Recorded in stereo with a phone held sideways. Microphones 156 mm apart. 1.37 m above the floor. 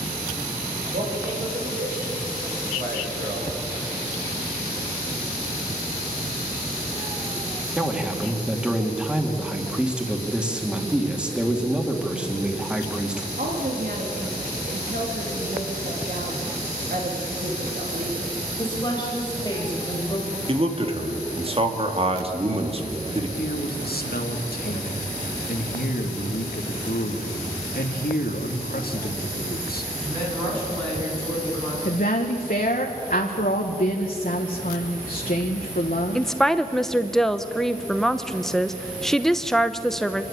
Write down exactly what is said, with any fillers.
Now it happened that during the time of the high priesthood of this Matthias, there was another person made high priest. Also, yeah, he looked at her and saw her eyes luminous with pity. Here was the spell of Tamar, and here the root of the brood, and here unprecedented works. Had Vanity Fair, after all, been a satisfying exchange for love? In spite of Mister Dill's grieved remonstrances, she discharged the servant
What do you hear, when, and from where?
0.8 s a man speaking: 75° right (ahead or behind), 7.5 m
7.8 s a man speaking: 5° right (ahead or behind), 2 m
13.4 s a woman speaking: 70° right (ahead or behind), 2.5 m
18.6 s a woman speaking: 25° left (ahead or behind), 3.5 m
20.5 s a man speaking: 40° right (ahead or behind), 2 m
23.4 s a man speaking: 80° left, 2 m
30.0 s a woman speaking: 35° right (ahead or behind), 10 m
31.9 s a woman speaking: 65° left (ahead or behind), 1.4 m
36.1 s a woman speaking: centre (ahead or behind), 0.7 m